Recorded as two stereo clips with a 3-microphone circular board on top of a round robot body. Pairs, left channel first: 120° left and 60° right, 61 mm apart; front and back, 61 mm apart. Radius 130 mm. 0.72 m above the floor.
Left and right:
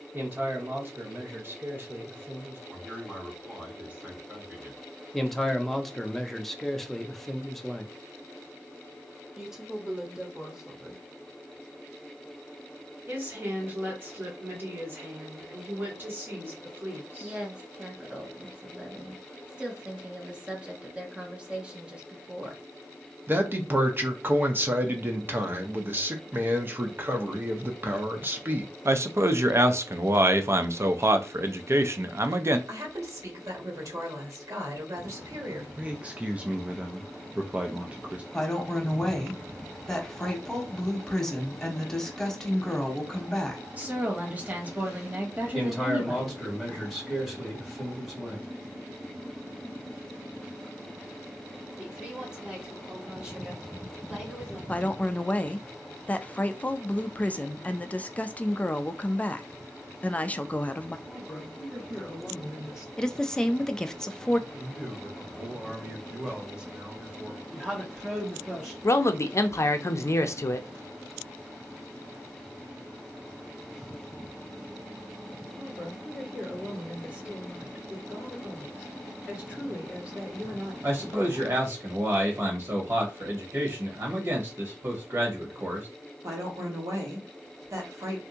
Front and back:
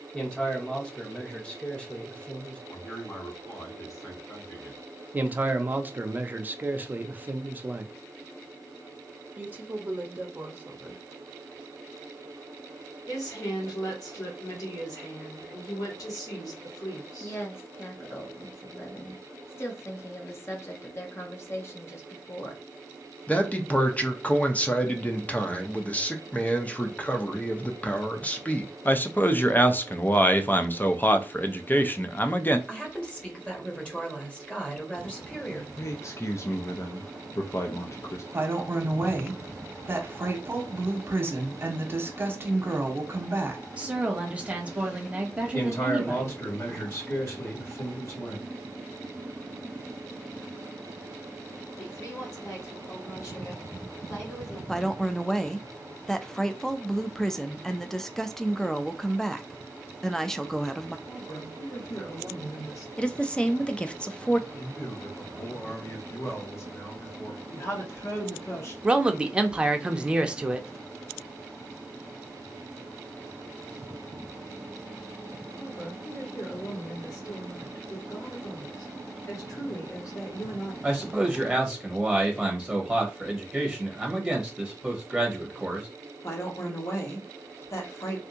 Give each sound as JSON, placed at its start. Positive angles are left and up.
{"t": 0.1, "sound": "a man speaking", "azimuth_deg": -60, "distance_m": 1.3}
{"t": 2.7, "sound": "a man speaking", "azimuth_deg": 5, "distance_m": 2.0}
{"t": 5.1, "sound": "a man speaking", "azimuth_deg": -155, "distance_m": 0.7}
{"t": 9.4, "sound": "a woman speaking", "azimuth_deg": -135, "distance_m": 0.9}
{"t": 13.1, "sound": "a woman speaking", "azimuth_deg": -5, "distance_m": 1.9}
{"t": 17.2, "sound": "a woman speaking", "azimuth_deg": 5, "distance_m": 1.4}
{"t": 23.3, "sound": "a man speaking", "azimuth_deg": -50, "distance_m": 0.9}
{"t": 28.9, "sound": "a man speaking", "azimuth_deg": -45, "distance_m": 0.6}
{"t": 32.7, "sound": "a woman speaking", "azimuth_deg": -70, "distance_m": 1.5}
{"t": 35.8, "sound": "a man speaking", "azimuth_deg": 5, "distance_m": 0.6}
{"t": 38.3, "sound": "a woman speaking", "azimuth_deg": -160, "distance_m": 1.1}
{"t": 43.8, "sound": "a woman speaking", "azimuth_deg": -115, "distance_m": 0.9}
{"t": 45.5, "sound": "a man speaking", "azimuth_deg": 30, "distance_m": 2.5}
{"t": 51.8, "sound": "a woman speaking", "azimuth_deg": 20, "distance_m": 2.5}
{"t": 54.7, "sound": "a woman speaking", "azimuth_deg": 75, "distance_m": 0.5}
{"t": 61.1, "sound": "a woman speaking", "azimuth_deg": 20, "distance_m": 1.9}
{"t": 63.0, "sound": "a woman speaking", "azimuth_deg": 50, "distance_m": 0.5}
{"t": 64.5, "sound": "a man speaking", "azimuth_deg": 10, "distance_m": 1.4}
{"t": 67.5, "sound": "a woman speaking", "azimuth_deg": 20, "distance_m": 1.5}
{"t": 68.8, "sound": "a man speaking", "azimuth_deg": 110, "distance_m": 0.6}
{"t": 75.6, "sound": "a woman speaking", "azimuth_deg": 10, "distance_m": 2.0}
{"t": 80.8, "sound": "a man speaking", "azimuth_deg": -95, "distance_m": 1.0}
{"t": 86.2, "sound": "a woman speaking", "azimuth_deg": -30, "distance_m": 1.3}